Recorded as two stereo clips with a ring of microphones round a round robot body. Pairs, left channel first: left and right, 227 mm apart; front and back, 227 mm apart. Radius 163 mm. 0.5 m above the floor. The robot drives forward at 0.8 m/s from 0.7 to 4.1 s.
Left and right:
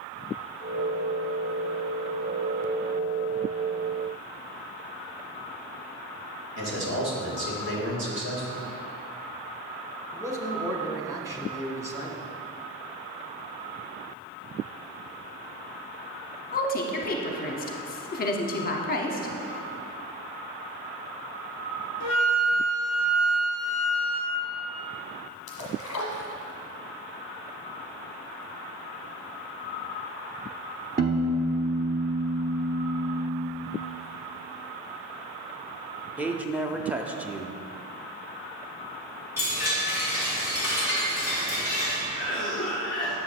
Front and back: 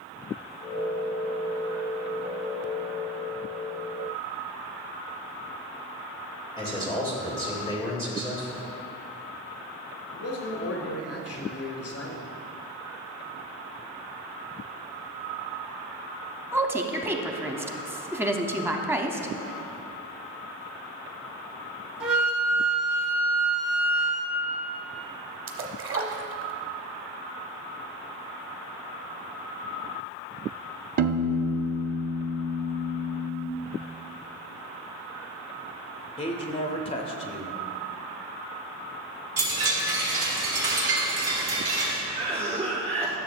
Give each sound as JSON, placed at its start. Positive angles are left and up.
{"t": 6.6, "sound": "a man speaking", "azimuth_deg": -105, "distance_m": 1.7}
{"t": 10.1, "sound": "a man speaking", "azimuth_deg": -15, "distance_m": 1.8}
{"t": 16.5, "sound": "a woman speaking", "azimuth_deg": 105, "distance_m": 0.8}
{"t": 22.0, "sound": "a flute", "azimuth_deg": -155, "distance_m": 1.5}
{"t": 25.5, "sound": "a splash", "azimuth_deg": 145, "distance_m": 1.0}
{"t": 31.0, "sound": "a piano", "azimuth_deg": -155, "distance_m": 0.5}
{"t": 36.2, "sound": "a man speaking", "azimuth_deg": -15, "distance_m": 0.7}
{"t": 39.4, "sound": "a chime", "azimuth_deg": -170, "distance_m": 2.0}
{"t": 42.1, "sound": "a cough", "azimuth_deg": 135, "distance_m": 1.5}